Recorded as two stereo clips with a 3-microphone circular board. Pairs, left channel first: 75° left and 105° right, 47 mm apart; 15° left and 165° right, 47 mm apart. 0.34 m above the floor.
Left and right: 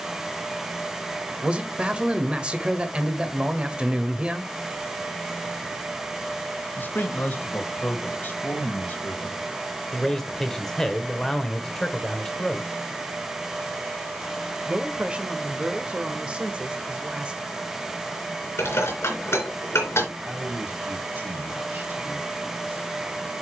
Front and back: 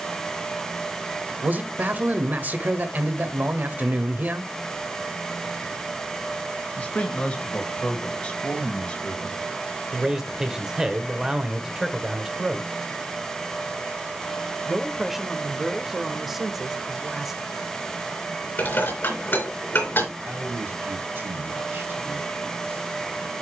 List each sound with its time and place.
1.4 s a man speaking: 160° right, 1.0 m
6.8 s a man speaking: 65° left, 1.8 m
9.9 s a man speaking: 135° left, 1.2 m
14.7 s a man speaking: 85° right, 0.8 m
18.6 s dishes clattering: 55° left, 3.5 m
20.1 s a man speaking: 145° right, 2.0 m